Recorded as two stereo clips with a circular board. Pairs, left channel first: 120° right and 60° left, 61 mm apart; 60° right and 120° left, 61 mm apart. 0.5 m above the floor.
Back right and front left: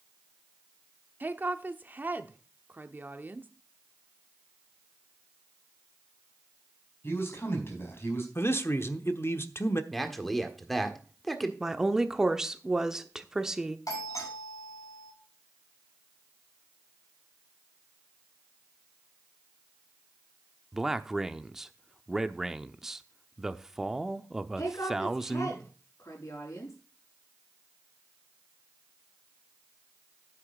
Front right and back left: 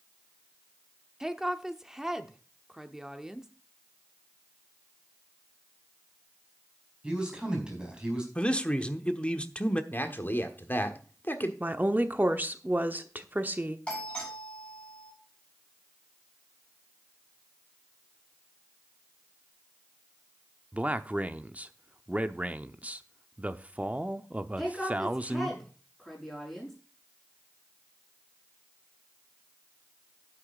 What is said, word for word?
"Take off his head!" cried the audience. He was coming to that. He was. For this reason, it leaves two minutes. Naturally, after that, there could. My only course was to proceed. Black rains, red rains, the fall of a Take thousand. Off his head, cried the audience.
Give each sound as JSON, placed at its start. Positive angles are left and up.
{"t": 1.2, "sound": "a woman speaking", "azimuth_deg": 45, "distance_m": 0.8}
{"t": 7.0, "sound": "a man speaking", "azimuth_deg": -165, "distance_m": 4.5}
{"t": 8.3, "sound": "a man speaking", "azimuth_deg": -125, "distance_m": 0.9}
{"t": 9.9, "sound": "a man speaking", "azimuth_deg": -35, "distance_m": 1.5}
{"t": 11.6, "sound": "a woman speaking", "azimuth_deg": 130, "distance_m": 1.0}
{"t": 13.9, "sound": "a doorbell", "azimuth_deg": -135, "distance_m": 6.5}
{"t": 20.7, "sound": "a man speaking", "azimuth_deg": 130, "distance_m": 0.7}
{"t": 24.6, "sound": "a woman speaking", "azimuth_deg": -145, "distance_m": 7.0}